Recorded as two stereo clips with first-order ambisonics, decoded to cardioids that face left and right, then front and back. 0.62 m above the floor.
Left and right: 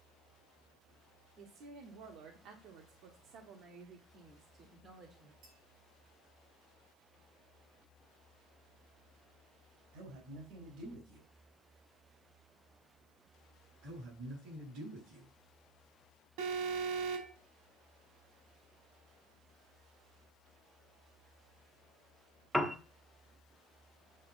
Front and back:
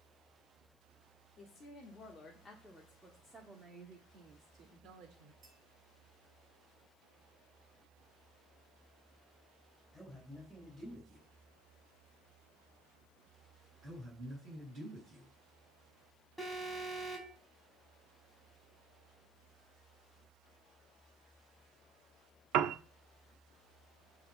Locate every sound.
1.4 s a woman speaking: 55° right, 1.7 m; by 5.3 s 150° right, 1.8 m
5.4 s a bell: 120° right, 5 m
9.9 s a man speaking: 85° right, 3.5 m
13.8 s a man speaking: 110° right, 6.5 m
16.4 s an alarm: 95° right, 3 m
22.5 s a piano: 175° right, 0.9 m